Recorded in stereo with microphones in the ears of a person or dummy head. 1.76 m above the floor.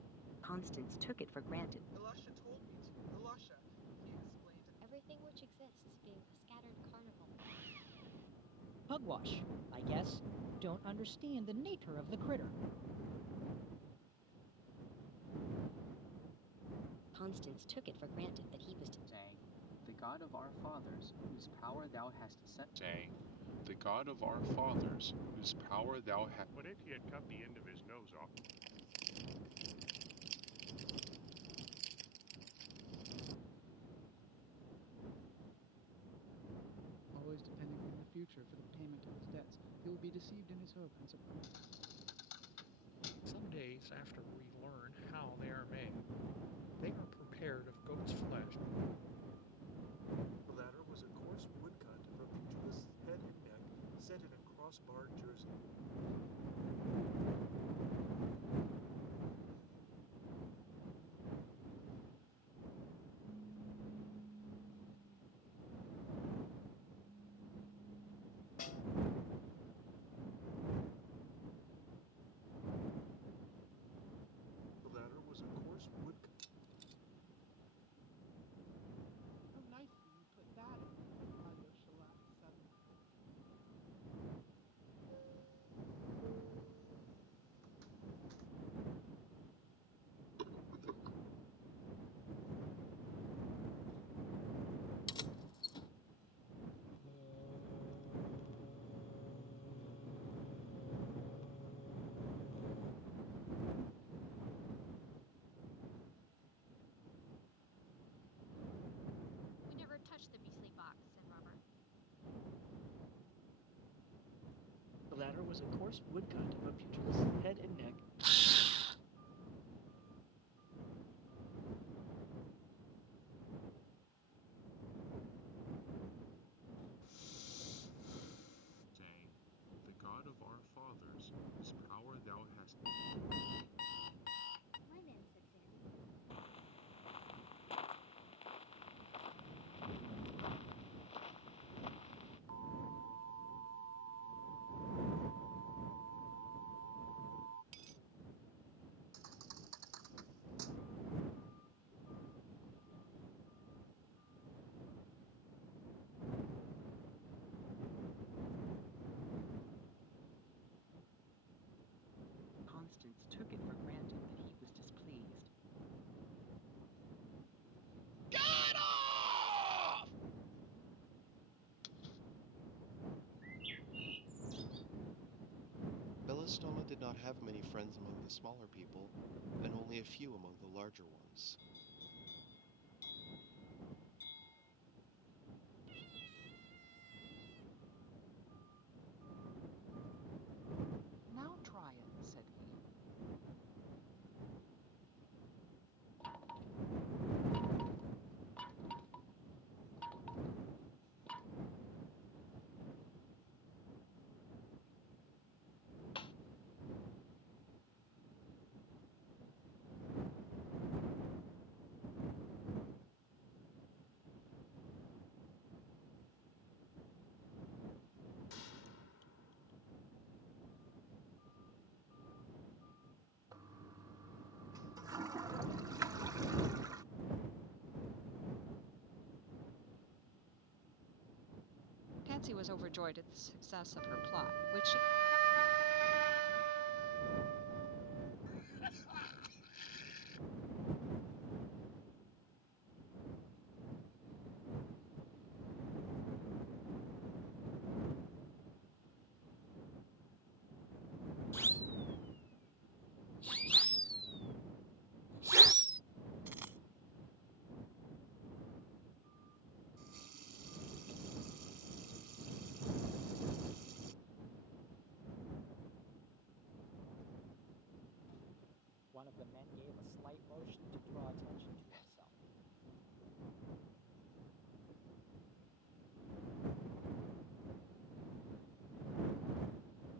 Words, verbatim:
Constance took it for granted. Elisha told me to. Elisha, he explained. Everything which exists being a scattered carnival. Pugwash, I guess. Don't understand the nature of the critter. Constance took it for granted that he was saying, the God of our fathers, whose power thou hast set. Saying, the God of our fathers, whose power thou hast. What if he had cut the end of his nose off? Always depending on the future for the payment of his debts, he will be deceived in his hope and surprised. Some days after we learn how they are made, they are prepared of goat's flesh. The latter was a coarse woodcut from Pugilist's head and neck, set in a crossbarred jersey. The latter was a coarse woodcut. How nicely you put that in, Alyosha laughed suddenly. Touch the beastly box, said Robert. The latter was a coarse woodcut of a pugilist's head and neck. Saying, the God of our fathers, whose power thou hast. My man, said Sandy. Constance took it for granted that he was displeased. Get off! Bellistola did not have many friends among the smaller people, and only a few among the larger ones. Now try it, said he. Patsy was overjoyed at the success of her plot, which she... One of the men gave a slight motion to draw attention to himself.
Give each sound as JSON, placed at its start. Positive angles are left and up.
{"t": 0.4, "sound": "a woman speaking", "side_deg": 10}
{"t": 1.9, "sound": "a woman speaking", "side_deg": -85}
{"t": 4.8, "sound": "a woman speaking", "side_deg": -30}
{"t": 7.4, "sound": "sawing", "side_deg": -15}
{"t": 8.9, "sound": "a man speaking", "side_deg": -20}
{"t": 17.1, "sound": "a woman speaking", "side_deg": -25}
{"t": 19.1, "sound": "a man speaking", "side_deg": 20}
{"t": 22.8, "sound": "a man speaking", "side_deg": -45}
{"t": 26.6, "sound": "a man speaking", "side_deg": 0}
{"t": 28.4, "sound": "crushing", "side_deg": -75}
{"t": 37.1, "sound": "a man speaking", "side_deg": -50}
{"t": 41.4, "sound": "a thud", "side_deg": 75}
{"t": 43.3, "sound": "a man speaking", "side_deg": 40}
{"t": 50.5, "sound": "a man speaking", "side_deg": -80}
{"t": 63.2, "sound": "a pop", "side_deg": -15}
{"t": 68.6, "sound": "a snare drum", "side_deg": 45}
{"t": 74.8, "sound": "a man speaking", "side_deg": -75}
{"t": 76.4, "sound": "keys jangling", "side_deg": -25}
{"t": 79.5, "sound": "a woman speaking", "side_deg": -25}
{"t": 85.1, "sound": "a chime", "side_deg": -65}
{"t": 90.4, "sound": "a rattle", "side_deg": -55}
{"t": 95.1, "sound": "keys jangling", "side_deg": 20}
{"t": 96.9, "sound": "singing", "side_deg": 30}
{"t": 109.7, "sound": "a woman speaking", "side_deg": 75}
{"t": 115.1, "sound": "a man speaking", "side_deg": -40}
{"t": 118.2, "sound": "a drill", "side_deg": -30}
{"t": 127.0, "sound": "breathing", "side_deg": 65}
{"t": 128.9, "sound": "a man speaking", "side_deg": 35}
{"t": 132.8, "sound": "an alarm clock", "side_deg": 45}
{"t": 134.9, "sound": "a woman speaking", "side_deg": 45}
{"t": 136.3, "sound": "footsteps", "side_deg": 30}
{"t": 142.5, "sound": "an alarm", "side_deg": -70}
{"t": 147.7, "sound": "a dropped coin", "side_deg": -40}
{"t": 149.1, "sound": "a thud", "side_deg": -80}
{"t": 162.7, "sound": "a woman speaking", "side_deg": -15}
{"t": 168.3, "sound": "a shout", "side_deg": -25}
{"t": 171.8, "sound": "a splash", "side_deg": 70}
{"t": 173.4, "sound": "a bird", "side_deg": -5}
{"t": 176.2, "sound": "a man speaking", "side_deg": -35}
{"t": 181.6, "sound": "a bell", "side_deg": 20}
{"t": 185.9, "sound": "a cat meowing", "side_deg": -40}
{"t": 191.3, "sound": "a woman speaking", "side_deg": -25}
{"t": 196.2, "sound": "knocking", "side_deg": 5}
{"t": 206.2, "sound": "breaking glass", "side_deg": 25}
{"t": 218.5, "sound": "a gunshot", "side_deg": 80}
{"t": 223.5, "sound": "a toilet flushing", "side_deg": -25}
{"t": 232.3, "sound": "a woman speaking", "side_deg": -60}
{"t": 234.0, "sound": "a flute", "side_deg": -55}
{"t": 238.5, "sound": "a cough", "side_deg": 45}
{"t": 251.5, "sound": "a siren", "side_deg": 10}
{"t": 256.5, "sound": "a dropped coin", "side_deg": -15}
{"t": 260.0, "sound": "a running tap", "side_deg": -55}
{"t": 269.1, "sound": "a man speaking", "side_deg": -10}
{"t": 271.9, "sound": "whispering", "side_deg": 25}